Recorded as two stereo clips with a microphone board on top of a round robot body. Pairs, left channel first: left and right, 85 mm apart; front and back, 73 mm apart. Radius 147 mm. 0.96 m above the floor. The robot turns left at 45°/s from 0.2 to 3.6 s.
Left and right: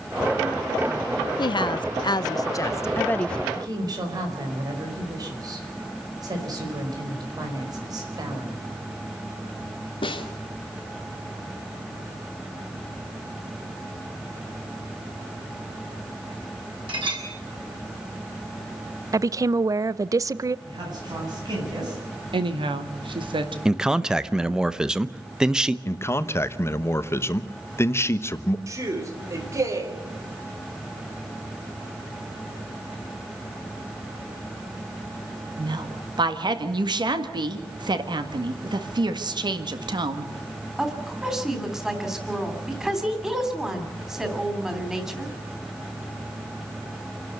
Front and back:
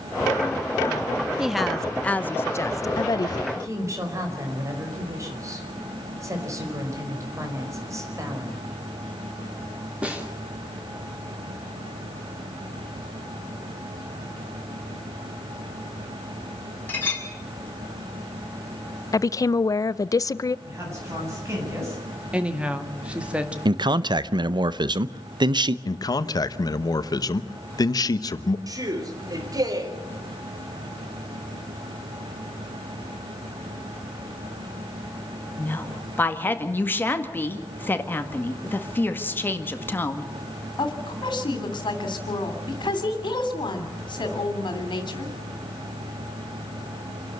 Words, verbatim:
He has, as you suggest, a ready The feeling. king shall have them whenever he wishes, said the superintendent of finances, bowing. I became aware of a disagreement. Had strong skin, yes? Anyhow, she said to in contact metamorphism, thin sheet in contact metamorphism, thin sheets of choose the day. No, by heaven, you shan't be, said Anthony with a fierce change of tone. Of course he looks like a squirrel, because he is one, said Old Mother Nature.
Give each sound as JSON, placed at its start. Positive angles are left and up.
{"t": 1.4, "sound": "a woman speaking", "azimuth_deg": 100, "distance_m": 0.9}
{"t": 3.5, "sound": "a woman speaking", "azimuth_deg": -130, "distance_m": 4.5}
{"t": 10.0, "sound": "a snare drum", "azimuth_deg": 105, "distance_m": 2.5}
{"t": 16.9, "sound": "a clink", "azimuth_deg": -65, "distance_m": 6.0}
{"t": 19.1, "sound": "a woman speaking", "azimuth_deg": -40, "distance_m": 0.6}
{"t": 20.6, "sound": "a man speaking", "azimuth_deg": -130, "distance_m": 9.0}
{"t": 22.3, "sound": "a woman speaking", "azimuth_deg": -105, "distance_m": 2.5}
{"t": 23.6, "sound": "a man speaking", "azimuth_deg": -170, "distance_m": 0.8}
{"t": 25.9, "sound": "a man speaking", "azimuth_deg": 30, "distance_m": 1.1}
{"t": 28.7, "sound": "a man speaking", "azimuth_deg": -145, "distance_m": 3.5}
{"t": 35.6, "sound": "a woman speaking", "azimuth_deg": -60, "distance_m": 2.0}
{"t": 40.8, "sound": "a woman speaking", "azimuth_deg": -5, "distance_m": 3.0}